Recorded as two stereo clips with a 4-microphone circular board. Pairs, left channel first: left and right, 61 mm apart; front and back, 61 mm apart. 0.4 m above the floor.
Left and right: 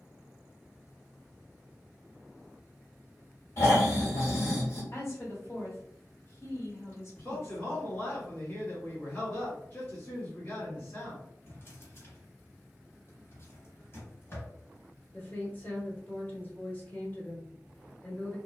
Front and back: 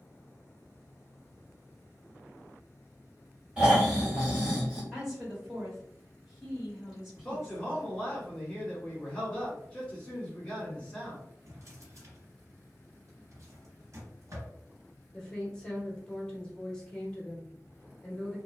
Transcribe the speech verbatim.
As for the fourth, he held his peace. Folks at home will laugh when they hear that we were held up just as soon as we got into sound. The faint sound of Thornton's voice came to them, and though the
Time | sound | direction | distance
3.6 | snoring | 110° left | 1.7 m
4.9 | a woman speaking | 100° left | 1.8 m
7.2 | a man speaking | 65° left | 1.8 m
11.5 | a drawer | 140° left | 1.2 m
15.1 | a woman speaking | 65° left | 1.0 m